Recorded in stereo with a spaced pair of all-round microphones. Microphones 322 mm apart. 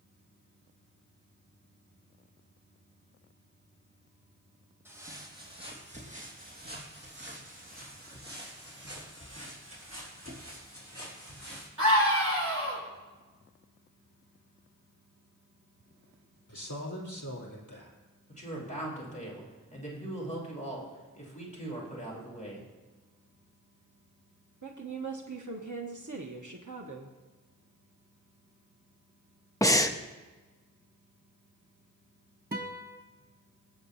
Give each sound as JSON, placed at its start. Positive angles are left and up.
{"t": 4.8, "sound": "footsteps", "side_deg": -10, "distance_m": 3.0}
{"t": 11.8, "sound": "a scream", "side_deg": -60, "distance_m": 4.0}
{"t": 16.5, "sound": "a man speaking", "side_deg": 65, "distance_m": 3.5}
{"t": 18.3, "sound": "a woman speaking", "side_deg": 25, "distance_m": 4.5}
{"t": 24.6, "sound": "a woman speaking", "side_deg": -65, "distance_m": 1.2}
{"t": 29.6, "sound": "breathing", "side_deg": 10, "distance_m": 0.7}
{"t": 32.5, "sound": "a guitar", "side_deg": -30, "distance_m": 1.1}